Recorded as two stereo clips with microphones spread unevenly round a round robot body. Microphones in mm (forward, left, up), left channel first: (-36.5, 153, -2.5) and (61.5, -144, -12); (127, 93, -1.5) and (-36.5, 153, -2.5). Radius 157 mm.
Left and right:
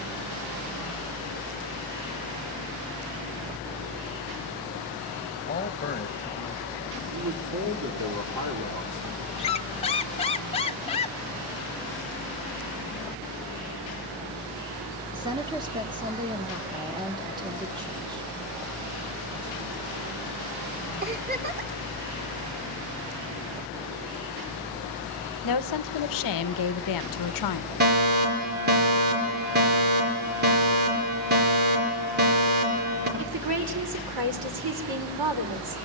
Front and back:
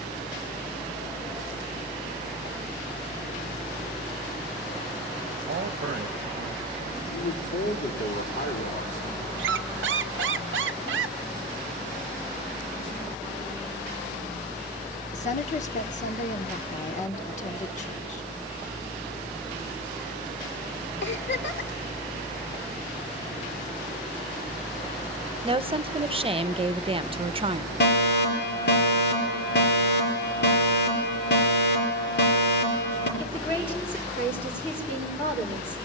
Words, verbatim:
All current. You were told that they were high rocks. The senator spent Sunday in Mecca and attended church. No sentiment of shame gave the amateur a triumph. If the greatness of Christ is his being fatherless,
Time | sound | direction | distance
5.5 | a man speaking | 170° left | 0.9 m
7.1 | a man speaking | 40° right | 2.5 m
9.4 | a squeak | straight behind | 0.6 m
15.1 | a woman speaking | 5° right | 1.0 m
21.0 | a giggle | 10° right | 1.5 m
25.4 | a woman speaking | 105° left | 1.0 m
27.8 | a fire alarm | 15° right | 5 m
33.2 | a woman speaking | 95° right | 3.5 m